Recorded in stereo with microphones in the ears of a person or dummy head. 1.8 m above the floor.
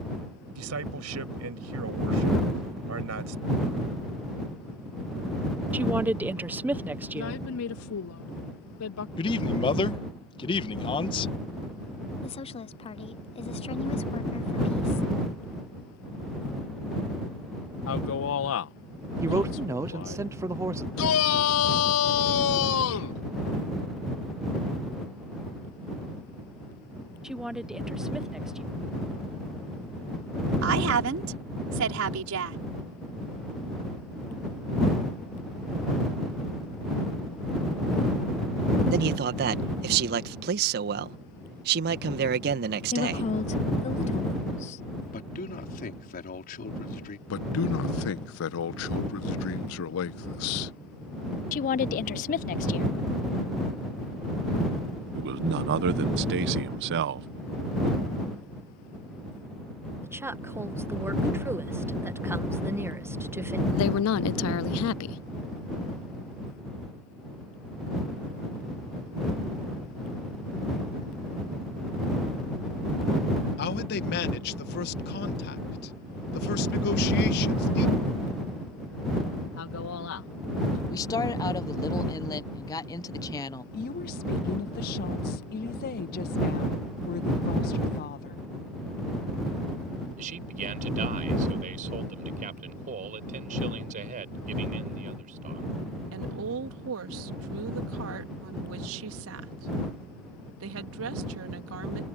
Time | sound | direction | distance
0.6 | a man speaking | 80° right | ?
5.7 | a woman speaking | 10° right (ahead or behind) | ?
7.2 | a woman speaking | 85° left | ?
9.2 | a man speaking | 25° left (ahead or behind) | ?
12.2 | a woman speaking | 35° left (ahead or behind) | ?
17.9 | a man speaking | 75° left (ahead or behind) | ?
19.2 | a man speaking | 20° right (ahead or behind) | ?
21.0 | a shout | 80° left | ?
27.2 | a woman speaking | centre (ahead or behind) | ?
30.6 | a woman speaking | 70° right (ahead or behind) | ?
38.9 | a man speaking | 60° right (ahead or behind) | ?
42.9 | a woman speaking | 40° left (ahead or behind) | ?
45.1 | a man speaking | 45° left (ahead or behind) | ?
47.3 | a man speaking | 70° left (ahead or behind) | ?
51.5 | a woman speaking | 40° left (ahead or behind) | ?
55.1 | a man speaking | 60° right (ahead or behind) | ?
60.0 | a woman speaking | 10° right (ahead or behind) | ?
63.7 | a woman speaking | 80° left | ?
73.6 | a man speaking | 55° left (ahead or behind) | ?
79.6 | a man speaking | 85° left | ?
80.9 | a woman speaking | 15° left (ahead or behind) | ?
83.7 | a woman speaking | 50° left (ahead or behind) | ?
90.2 | a man speaking | 50° right (ahead or behind) | ?
96.1 | a woman speaking | 75° right (ahead or behind) | ?